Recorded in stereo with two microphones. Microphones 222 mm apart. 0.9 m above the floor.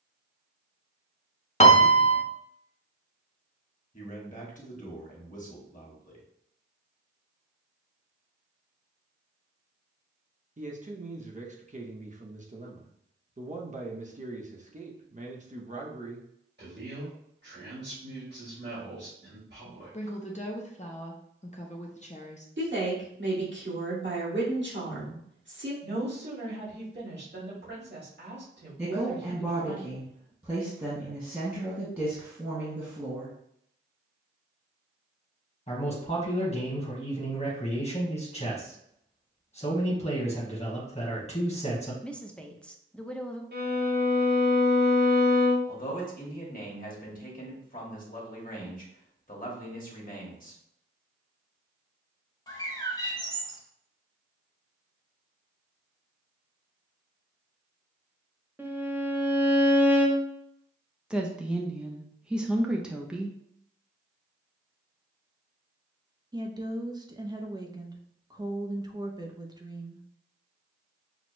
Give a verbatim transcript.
He ran back to the door and whistled loudly. He has two means of extricating me from this dilemma. The one by a mysterious escape, managed through bribery. Khalil transmutes his metals in public. Sprinkle the dough with flour and cover with the cherries. Toothache may be cured by a written charm. Seal- no sooner had he finished than the princess asked him Nickel whether he and Barbicane placed them in the center of the disc forming the floor. Our most popular game for evening recreation is chess. So many players have developed that our two sets of Missus Bates, the widow of a... Although its Indian name has been taken from this lovely range, the loveliness remains. Says the Indian. He's hungry, Toby. He had dozed and had awakened, cold and torpid with dream.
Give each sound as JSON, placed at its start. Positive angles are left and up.
{"t": 1.6, "sound": "a piano", "side_deg": 30, "distance_m": 0.6}
{"t": 3.9, "sound": "a man speaking", "side_deg": 35, "distance_m": 1.4}
{"t": 10.6, "sound": "a man speaking", "side_deg": -35, "distance_m": 0.8}
{"t": 16.6, "sound": "a man speaking", "side_deg": -50, "distance_m": 1.9}
{"t": 19.9, "sound": "a woman speaking", "side_deg": 30, "distance_m": 0.7}
{"t": 22.6, "sound": "a woman speaking", "side_deg": -55, "distance_m": 1.8}
{"t": 25.8, "sound": "a woman speaking", "side_deg": -50, "distance_m": 2.0}
{"t": 28.8, "sound": "a woman speaking", "side_deg": -15, "distance_m": 1.3}
{"t": 35.7, "sound": "a man speaking", "side_deg": 30, "distance_m": 1.2}
{"t": 42.0, "sound": "a woman speaking", "side_deg": 5, "distance_m": 0.5}
{"t": 43.5, "sound": "a violin", "side_deg": -45, "distance_m": 0.7}
{"t": 45.7, "sound": "a man speaking", "side_deg": 40, "distance_m": 1.5}
{"t": 52.5, "sound": "a bird", "side_deg": 15, "distance_m": 0.8}
{"t": 58.6, "sound": "a violin", "side_deg": -10, "distance_m": 0.7}
{"t": 61.1, "sound": "a woman speaking", "side_deg": -5, "distance_m": 0.6}
{"t": 66.3, "sound": "a woman speaking", "side_deg": -20, "distance_m": 0.6}